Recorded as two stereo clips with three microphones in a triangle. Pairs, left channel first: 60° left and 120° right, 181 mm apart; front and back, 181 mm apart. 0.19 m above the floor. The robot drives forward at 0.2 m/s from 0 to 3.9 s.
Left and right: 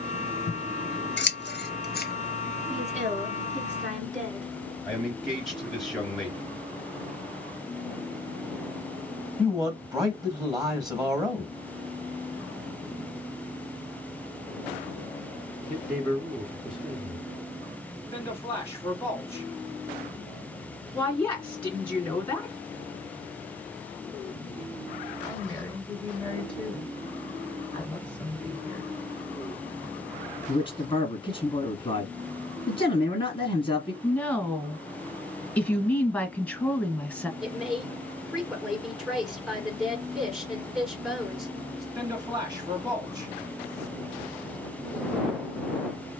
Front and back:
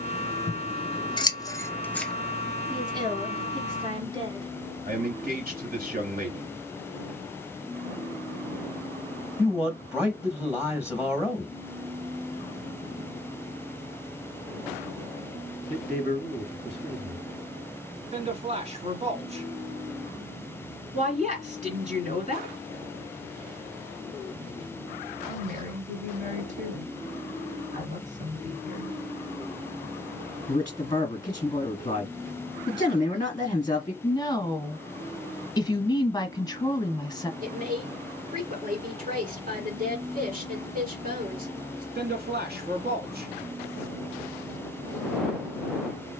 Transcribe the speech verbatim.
He's ill. He thinks I am dead. I am engaged to this young lady. You want bright little lives of our own. And a flash for Bulge. Why, yes. Didn't you know that? I'm married. You'll be married too. I love somebody here. To which the barber kitchen boy replied, "The gentleman will not let himself be..." No. If you mean by controlling myself... It may frequently be traced by the dead fish and fish bones. Spend a flash for Bulge.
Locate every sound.
0.5 s scissors: 55° left, 0.6 m; by 2.1 s 85° left, 0.5 m
2.7 s a woman speaking: 125° right, 1.2 m; by 4.5 s 140° right, 1.4 m
4.8 s a man speaking: 150° left, 2.5 m
9.4 s a man speaking: 110° right, 1.4 m
15.7 s a man speaking: 145° left, 2.5 m
18.1 s a man speaking: 135° left, 1.9 m
20.9 s a woman speaking: 140° left, 2.5 m
25.2 s a woman speaking: 140° left, 2.5 m
30.5 s a man speaking: 35° left, 1.1 m
34.0 s a woman speaking: 10° right, 1.0 m
37.4 s a woman speaking: 150° left, 2.5 m
42.0 s a man speaking: 175° left, 1.9 m